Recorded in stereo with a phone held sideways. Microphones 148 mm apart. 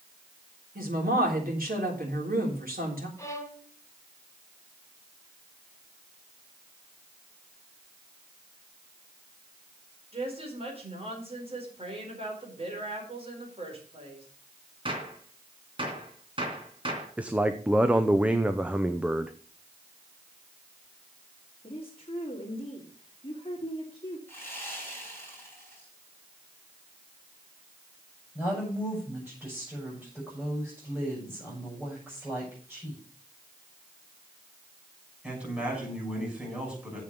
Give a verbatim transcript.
His mamma had been shut up in her room for some time. Just as much nonsense as praying about the bitter apples in the first place. It's like blood on the wing of a hummingbird. It is true, indeed. You heard me accuse. Not a movement disturbed the closed lids on the wax-like cheek. Can't imagine you anything else but a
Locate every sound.
0.8 s a woman speaking: 85° right, 3.5 m
3.2 s a violin: 20° left (ahead or behind), 1.7 m
10.1 s a woman speaking: 40° right (ahead or behind), 4.5 m
14.8 s a gunshot: 35° right (ahead or behind), 3 m
17.2 s a man speaking: 10° right (ahead or behind), 0.7 m
21.6 s a woman speaking: 35° left (ahead or behind), 3 m
24.3 s sawing: 15° left (ahead or behind), 4.5 m
28.4 s a woman speaking: 10° right (ahead or behind), 6 m
35.2 s a man speaking: 10° right (ahead or behind), 6.5 m